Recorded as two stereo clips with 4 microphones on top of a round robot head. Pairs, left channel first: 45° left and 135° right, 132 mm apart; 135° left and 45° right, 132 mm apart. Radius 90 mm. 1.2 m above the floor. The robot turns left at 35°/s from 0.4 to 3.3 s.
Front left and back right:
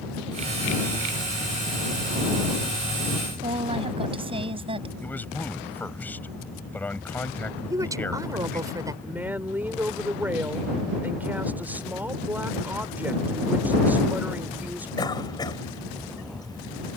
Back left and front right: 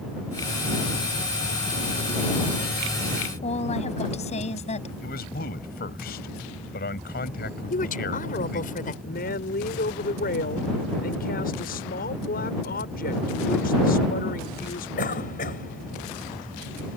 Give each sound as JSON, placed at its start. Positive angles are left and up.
{"t": 3.4, "sound": "a woman speaking", "azimuth_deg": 175}
{"t": 5.0, "sound": "a man speaking", "azimuth_deg": 120}
{"t": 7.7, "sound": "a woman speaking", "azimuth_deg": 160}
{"t": 9.0, "sound": "a woman speaking", "azimuth_deg": 145}
{"t": 15.0, "sound": "a cough", "azimuth_deg": 105}